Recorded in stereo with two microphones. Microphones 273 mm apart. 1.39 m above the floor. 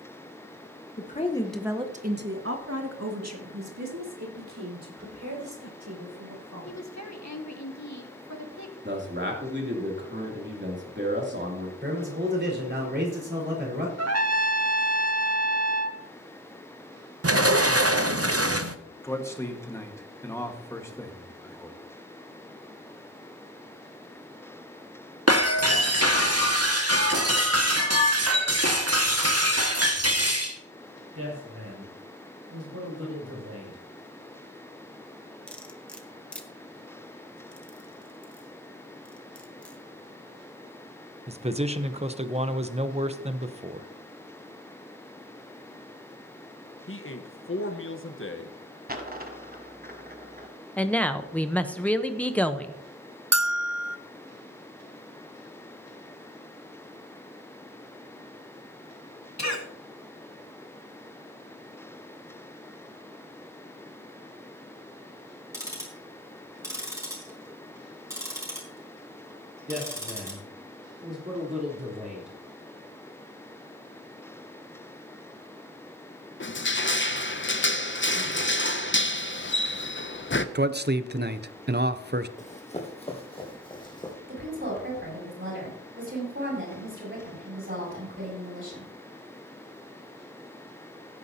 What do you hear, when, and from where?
1.0 s a woman speaking: 35° left (ahead or behind), 1.3 m; by 6.8 s 85° right, 6.5 m
6.7 s a woman speaking: 80° left, 1.6 m
8.8 s a man speaking: 40° right (ahead or behind), 3 m
11.8 s a man speaking: 40° right (ahead or behind), 4.5 m
14.0 s a trumpet: 65° right (ahead or behind), 0.8 m
17.2 s a sliding door: 60° right (ahead or behind), 0.6 m
19.0 s a man speaking: 10° left (ahead or behind), 1.5 m
25.3 s breaking glass: 60° right (ahead or behind), 1.5 m
31.1 s a woman speaking: 60° right (ahead or behind), 6.5 m
35.5 s cutlery clinking: 5° left (ahead or behind), 1.1 m
41.3 s a man speaking: 25° right (ahead or behind), 0.8 m
46.9 s a man speaking: 50° left (ahead or behind), 1.1 m
48.9 s a dropped coin: 35° right (ahead or behind), 1.4 m
50.8 s a woman speaking: 5° left (ahead or behind), 0.8 m
53.3 s a bell: 65° right (ahead or behind), 0.5 m
59.4 s a cough: 80° left, 2.5 m
65.5 s ticking: 10° right (ahead or behind), 3.5 m
69.7 s a woman speaking: 25° right (ahead or behind), 3.5 m
76.4 s crushing: 45° left (ahead or behind), 0.6 m
80.5 s a man speaking: 40° right (ahead or behind), 0.5 m
82.4 s running footsteps: 25° left (ahead or behind), 1.9 m; by 84.2 s 15° left (ahead or behind), 3 m
84.3 s a woman speaking: 45° right (ahead or behind), 8 m